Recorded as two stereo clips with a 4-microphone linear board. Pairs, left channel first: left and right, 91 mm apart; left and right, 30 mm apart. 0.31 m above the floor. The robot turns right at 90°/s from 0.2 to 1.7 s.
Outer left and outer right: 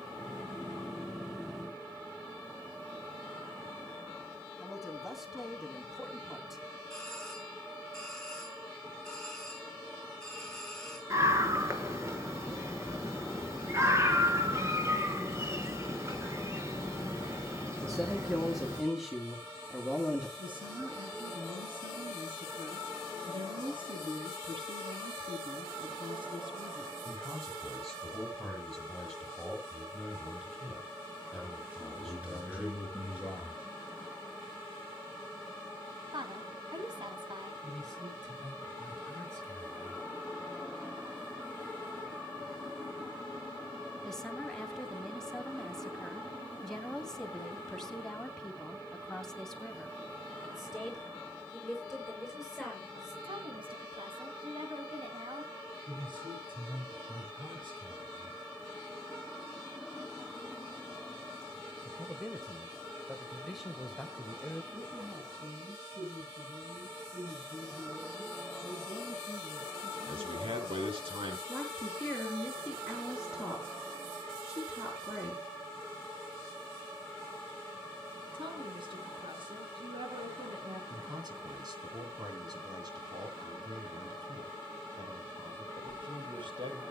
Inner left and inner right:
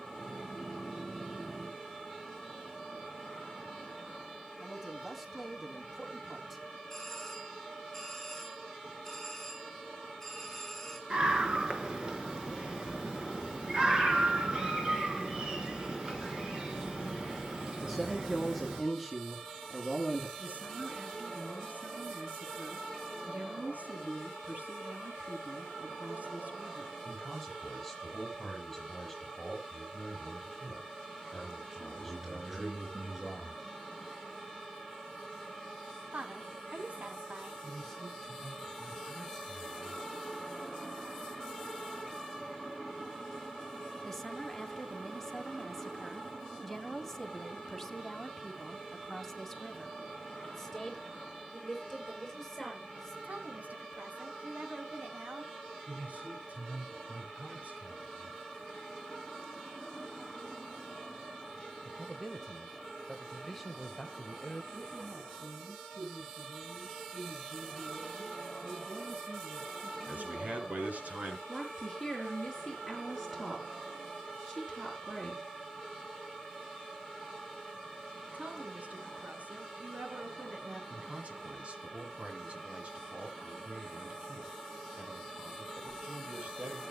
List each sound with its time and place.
4.6 s a man speaking: 5° right (ahead or behind), 2.5 m
6.9 s a doorbell: 5° left (ahead or behind), 4.5 m
11.1 s a scream: 30° right (ahead or behind), 3.5 m
17.8 s a man speaking: centre (ahead or behind), 2.5 m
20.4 s a woman speaking: 60° right (ahead or behind), 7.5 m
27.1 s a man speaking: centre (ahead or behind), 8.5 m
31.7 s a man speaking: 15° right (ahead or behind), 5 m
36.1 s a woman speaking: 60° right (ahead or behind), 1.8 m
37.6 s a man speaking: 5° left (ahead or behind), 6 m
44.0 s a woman speaking: 5° left (ahead or behind), 2.5 m
50.4 s a woman speaking: centre (ahead or behind), 6.5 m
53.2 s a woman speaking: 65° right (ahead or behind), 3.5 m
55.9 s a man speaking: 60° right (ahead or behind), 6.5 m
61.9 s a man speaking: 5° right (ahead or behind), 1.0 m
64.7 s a woman speaking: 25° right (ahead or behind), 8.5 m
70.1 s a man speaking: 75° right (ahead or behind), 5 m
71.5 s a woman speaking: 10° right (ahead or behind), 4.5 m
78.3 s a woman speaking: 65° right (ahead or behind), 4 m
80.9 s a man speaking: 50° right (ahead or behind), 3 m
85.8 s a man speaking: 65° right (ahead or behind), 7 m